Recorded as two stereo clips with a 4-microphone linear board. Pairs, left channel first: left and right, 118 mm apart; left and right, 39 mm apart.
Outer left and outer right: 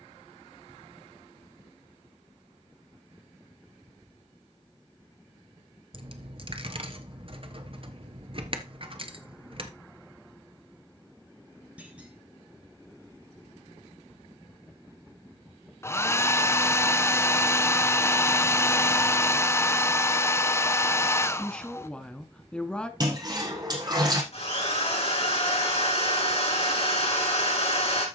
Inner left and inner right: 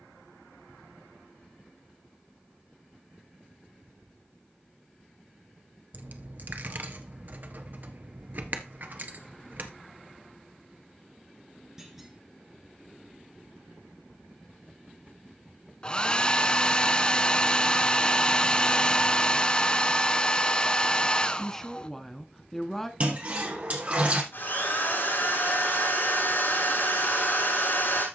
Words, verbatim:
In a short while, they arrived.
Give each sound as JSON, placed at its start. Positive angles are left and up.
{"t": 5.9, "sound": "a dropped coin", "side_deg": -50, "distance_m": 1.4}
{"t": 11.8, "sound": "a clunk", "side_deg": -10, "distance_m": 3.5}
{"t": 15.8, "sound": "a hair dryer", "side_deg": 20, "distance_m": 0.7}
{"t": 21.4, "sound": "a woman speaking", "side_deg": 10, "distance_m": 1.2}
{"t": 23.0, "sound": "a toilet flushing", "side_deg": -35, "distance_m": 3.0}
{"t": 24.3, "sound": "a drill", "side_deg": 60, "distance_m": 7.0}